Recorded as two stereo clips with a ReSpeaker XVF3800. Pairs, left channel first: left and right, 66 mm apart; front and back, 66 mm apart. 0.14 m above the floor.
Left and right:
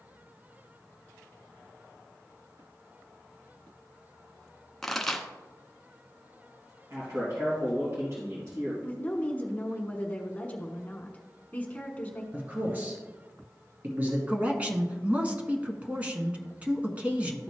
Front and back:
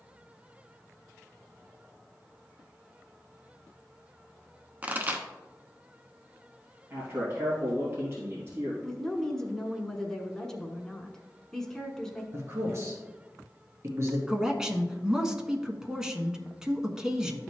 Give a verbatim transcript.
After a careful look into the interior... With no means of knowing whether they were legible or not, these characters make... Of course. It was a correction must be proportioned to occasion.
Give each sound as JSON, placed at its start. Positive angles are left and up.
{"t": 4.8, "sound": "a pop", "azimuth_deg": 170, "distance_m": 0.9}
{"t": 6.9, "sound": "a man speaking", "azimuth_deg": -130, "distance_m": 3.0}
{"t": 8.8, "sound": "a woman speaking", "azimuth_deg": 65, "distance_m": 1.1}
{"t": 12.3, "sound": "a man speaking", "azimuth_deg": -145, "distance_m": 2.0}
{"t": 14.3, "sound": "a man speaking", "azimuth_deg": -110, "distance_m": 1.2}